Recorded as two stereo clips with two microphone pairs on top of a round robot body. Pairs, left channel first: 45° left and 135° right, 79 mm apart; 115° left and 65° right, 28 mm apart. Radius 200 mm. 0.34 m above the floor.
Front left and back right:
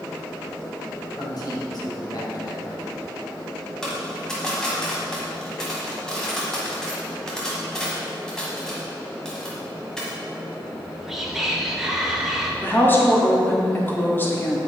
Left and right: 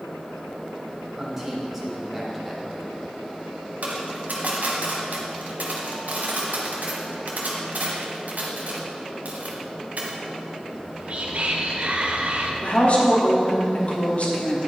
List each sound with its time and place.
1.2 s a man speaking: 15° left, 3 m; by 3.0 s 30° left, 1.5 m
3.8 s a dropped coin: 35° right, 1.5 m
10.7 s whispering: 50° right, 1.7 m
12.6 s a woman speaking: 100° left, 1.6 m